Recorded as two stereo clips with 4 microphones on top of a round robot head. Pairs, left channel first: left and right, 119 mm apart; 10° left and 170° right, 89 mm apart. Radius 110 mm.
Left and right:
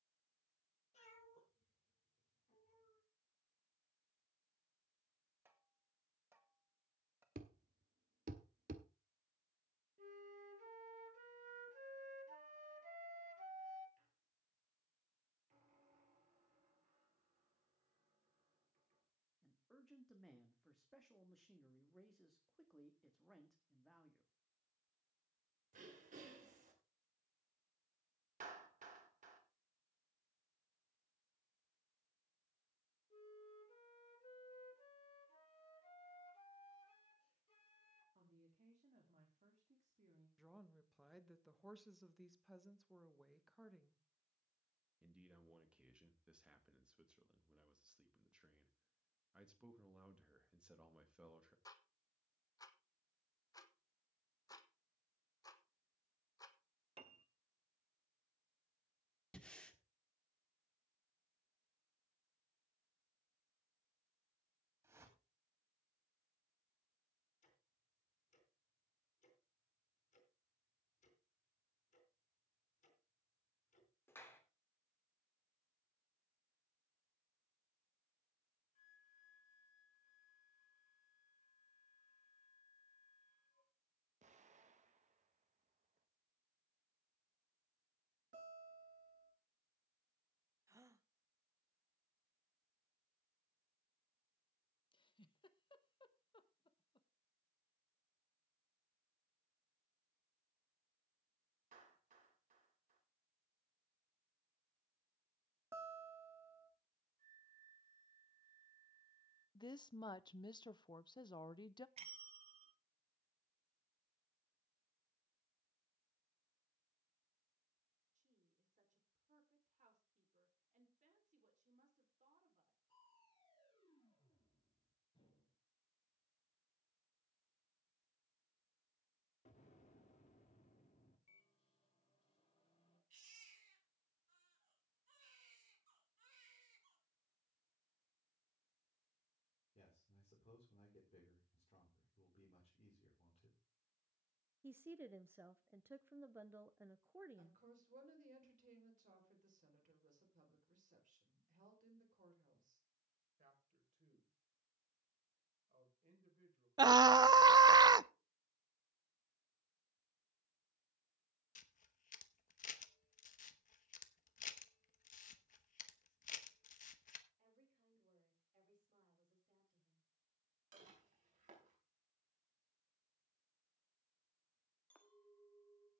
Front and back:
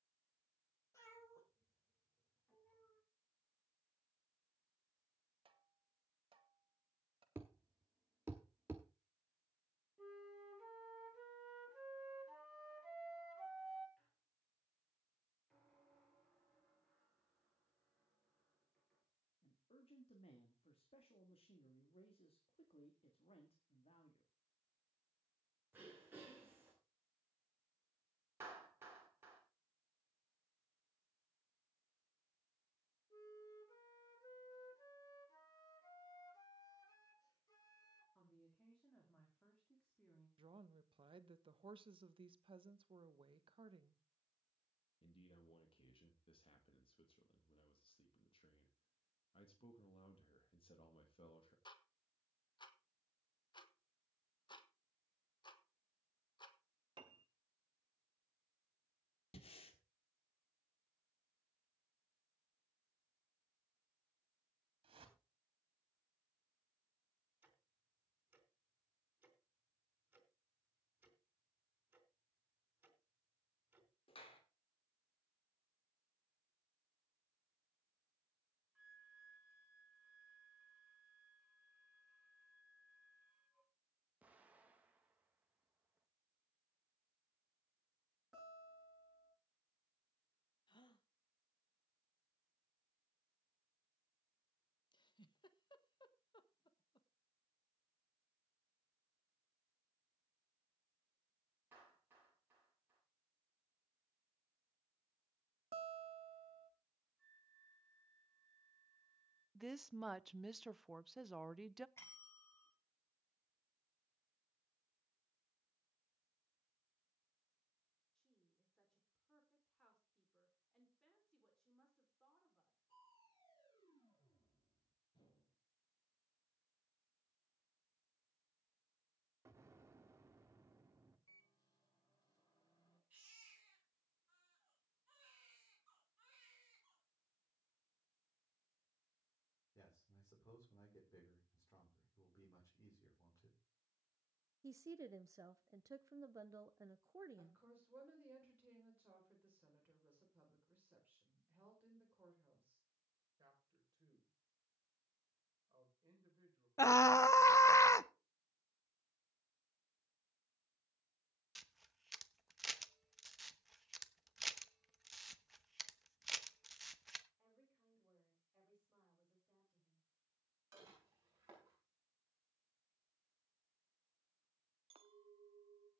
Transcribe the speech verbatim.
An urgent demand for special machinery raises quickly its rent and value. On the occasion of my first experience, Jean replied that the horses of these peasants were away carting. Indeed, on one occasion, this happened in Switzerland when I was asleep in the train. I had spoken aloud to her and said all my fellow travelers. This much Mister Forbes has already done. She is such a perfect housekeeper, and fancy what she must have thought of us. Yes, and I suppose when I get bigger and stronger, it will be much easier, won't it? He seated himself and took from the bundle an accordion. Of course, one of the entertainments offered the senator was a public reception held in the courthouse. Chapter two of individual. Ah! Every kind word, every smile was a stab to him.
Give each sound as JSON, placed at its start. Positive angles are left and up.
{"t": 0.9, "sound": "a cat meowing", "azimuth_deg": 65, "distance_m": 6.0}
{"t": 5.5, "sound": "tapping", "azimuth_deg": -160, "distance_m": 1.9}
{"t": 7.3, "sound": "a thud", "azimuth_deg": -95, "distance_m": 0.8}
{"t": 10.0, "sound": "a flute", "azimuth_deg": -85, "distance_m": 1.3}
{"t": 14.0, "sound": "a squeak", "azimuth_deg": -75, "distance_m": 5.0}
{"t": 19.4, "sound": "a man speaking", "azimuth_deg": 0, "distance_m": 1.8}
{"t": 25.7, "sound": "throat clearing", "azimuth_deg": -100, "distance_m": 3.5}
{"t": 28.4, "sound": "a clap", "azimuth_deg": -105, "distance_m": 3.5}
{"t": 33.1, "sound": "a flute", "azimuth_deg": 50, "distance_m": 3.5}
{"t": 38.1, "sound": "a woman speaking", "azimuth_deg": -70, "distance_m": 3.5}
{"t": 40.4, "sound": "a woman speaking", "azimuth_deg": 180, "distance_m": 1.3}
{"t": 45.0, "sound": "a man speaking", "azimuth_deg": -5, "distance_m": 1.7}
{"t": 51.6, "sound": "ticking", "azimuth_deg": 35, "distance_m": 1.6}
{"t": 57.0, "sound": "a piano", "azimuth_deg": -130, "distance_m": 0.6}
{"t": 59.3, "sound": "breathing", "azimuth_deg": 10, "distance_m": 1.7}
{"t": 64.8, "sound": "a whoosh", "azimuth_deg": -160, "distance_m": 3.0}
{"t": 67.4, "sound": "ticking", "azimuth_deg": 115, "distance_m": 3.5}
{"t": 74.1, "sound": "a clap", "azimuth_deg": 20, "distance_m": 3.0}
{"t": 78.8, "sound": "a flute", "azimuth_deg": 105, "distance_m": 4.0}
{"t": 84.2, "sound": "an explosion", "azimuth_deg": -100, "distance_m": 1.6}
{"t": 88.3, "sound": "a guitar", "azimuth_deg": -85, "distance_m": 8.5}
{"t": 90.7, "sound": "a gasp", "azimuth_deg": -25, "distance_m": 1.2}
{"t": 94.9, "sound": "a giggle", "azimuth_deg": 40, "distance_m": 1.1}
{"t": 101.7, "sound": "a clap", "azimuth_deg": -100, "distance_m": 8.0}
{"t": 105.7, "sound": "a guitar", "azimuth_deg": -160, "distance_m": 1.2}
{"t": 107.2, "sound": "a flute", "azimuth_deg": -80, "distance_m": 9.0}
{"t": 109.5, "sound": "a woman speaking", "azimuth_deg": 100, "distance_m": 0.7}
{"t": 112.0, "sound": "a bell", "azimuth_deg": -65, "distance_m": 0.7}
{"t": 118.2, "sound": "a woman speaking", "azimuth_deg": -75, "distance_m": 4.0}
{"t": 122.9, "sound": "crushing", "azimuth_deg": 45, "distance_m": 6.0}
{"t": 129.4, "sound": "an explosion", "azimuth_deg": 125, "distance_m": 1.7}
{"t": 131.3, "sound": "a microwave", "azimuth_deg": 55, "distance_m": 8.0}
{"t": 133.1, "sound": "a baby crying", "azimuth_deg": -95, "distance_m": 6.5}
{"t": 139.8, "sound": "a man speaking", "azimuth_deg": 60, "distance_m": 5.0}
{"t": 144.6, "sound": "a woman speaking", "azimuth_deg": -150, "distance_m": 0.7}
{"t": 147.4, "sound": "a woman speaking", "azimuth_deg": -100, "distance_m": 4.5}
{"t": 153.4, "sound": "a man speaking", "azimuth_deg": -120, "distance_m": 4.5}
{"t": 156.8, "sound": "a scream", "azimuth_deg": -40, "distance_m": 0.5}
{"t": 161.6, "sound": "a camera shutter", "azimuth_deg": 100, "distance_m": 1.0}
{"t": 167.4, "sound": "a woman speaking", "azimuth_deg": -95, "distance_m": 7.0}
{"t": 170.7, "sound": "dishes clattering", "azimuth_deg": -110, "distance_m": 5.5}
{"t": 174.9, "sound": "a clink", "azimuth_deg": 170, "distance_m": 1.2}